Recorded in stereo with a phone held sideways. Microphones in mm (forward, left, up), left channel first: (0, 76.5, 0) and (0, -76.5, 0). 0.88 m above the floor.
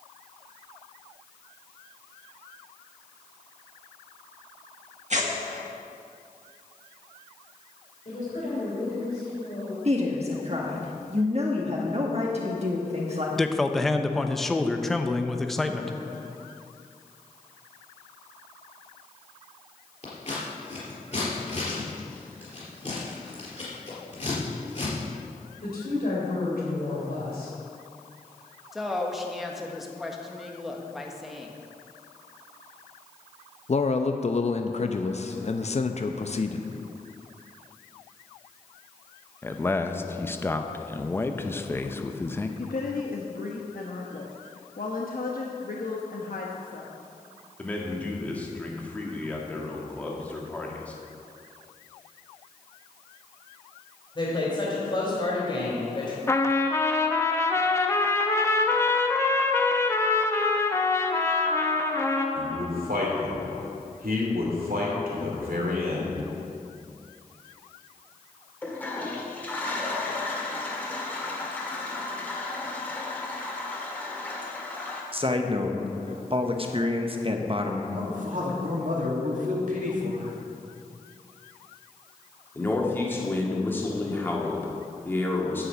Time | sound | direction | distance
5.1 | tearing paper | 50° right (ahead or behind) | 1.6 m
8.1 | a woman speaking | 55° left (ahead or behind) | 3.5 m
9.8 | a woman speaking | 45° right (ahead or behind) | 1.1 m
13.4 | a man speaking | centre (ahead or behind) | 0.6 m
20.0 | scissors | 45° left (ahead or behind) | 4 m
25.6 | a woman speaking | 80° left | 4.5 m
28.7 | a woman speaking | centre (ahead or behind) | 1.3 m
33.7 | a man speaking | 45° left (ahead or behind) | 0.5 m
39.4 | a man speaking | 15° left (ahead or behind) | 0.7 m
42.6 | a woman speaking | 70° left (ahead or behind) | 1.0 m
47.6 | a man speaking | 10° left (ahead or behind) | 1.7 m
54.1 | a woman speaking | 35° left (ahead or behind) | 3 m
56.3 | a trumpet | 15° left (ahead or behind) | 0.8 m
62.4 | a man speaking | 75° right (ahead or behind) | 3 m
68.6 | a toilet flushing | 10° left (ahead or behind) | 1.7 m
75.1 | a man speaking | 35° right (ahead or behind) | 1.0 m
77.9 | a man speaking | 60° right (ahead or behind) | 2 m
82.5 | a man speaking | 15° left (ahead or behind) | 1.8 m